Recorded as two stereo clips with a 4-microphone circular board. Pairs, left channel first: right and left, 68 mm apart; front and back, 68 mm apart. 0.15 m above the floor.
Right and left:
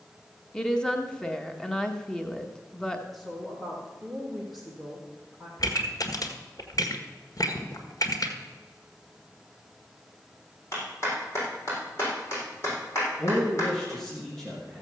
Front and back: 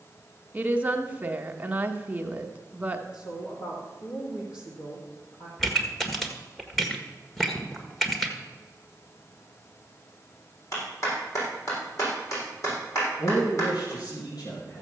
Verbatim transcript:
It is unfair, and I feel it, but So about four weeks ago, I only wish to see each other.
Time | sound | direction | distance
0.5 | a woman speaking | 150° right | 1.0 m
3.1 | a woman speaking | straight ahead | 5.5 m
5.6 | a pop | 80° right | 1.7 m
10.7 | a clap | 40° right | 6 m
13.2 | a man speaking | 5° right | 4.5 m